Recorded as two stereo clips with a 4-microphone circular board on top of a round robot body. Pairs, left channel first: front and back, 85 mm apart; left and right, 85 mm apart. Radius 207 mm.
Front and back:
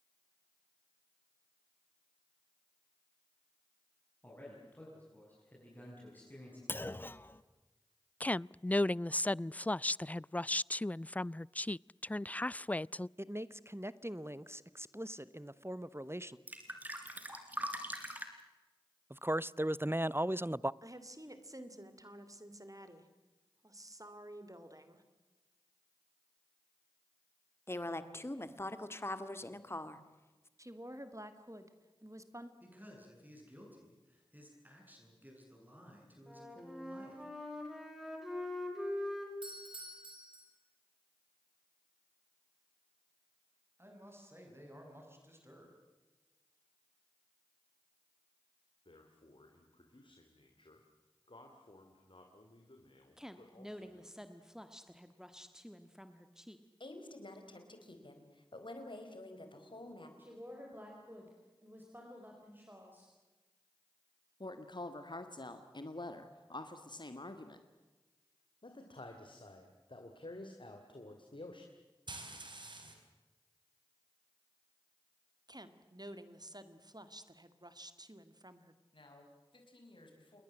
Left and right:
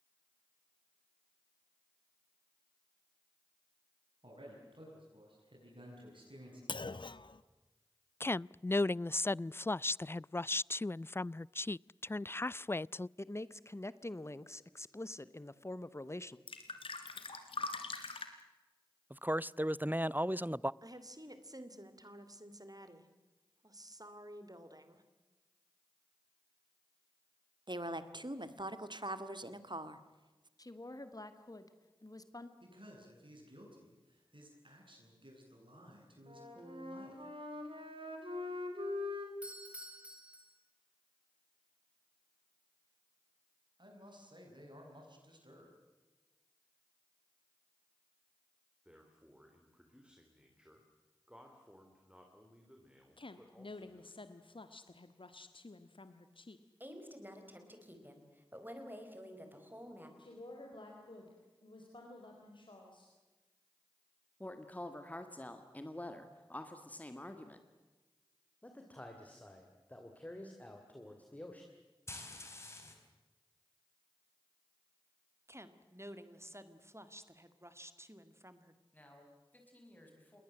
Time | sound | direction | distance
4.2 | a man speaking | 70° right | 7 m
6.7 | a clunk | 65° left | 0.9 m
8.2 | a woman speaking | 55° left | 0.5 m
13.2 | a man speaking | 135° left | 1.3 m
16.5 | dripping | 110° left | 2 m
19.1 | a man speaking | 140° right | 0.7 m
20.8 | a woman speaking | 130° right | 3 m
27.7 | a woman speaking | 60° right | 2 m
30.6 | a woman speaking | 130° left | 2.5 m
32.6 | a man speaking | 110° right | 9 m
36.3 | a flute | 95° right | 5 m
39.4 | a doorbell | 165° right | 7 m
43.8 | a man speaking | 120° right | 7 m
48.9 | a man speaking | 10° right | 4 m
53.2 | a woman speaking | 95° left | 1.5 m
56.8 | a woman speaking | 20° right | 5 m
60.2 | a woman speaking | 115° left | 5 m
64.4 | a woman speaking | 20° left | 2 m
68.6 | a man speaking | 20° left | 3 m
72.1 | frying | 150° left | 4.5 m
75.5 | a woman speaking | 145° right | 2 m
78.9 | a man speaking | 20° left | 5 m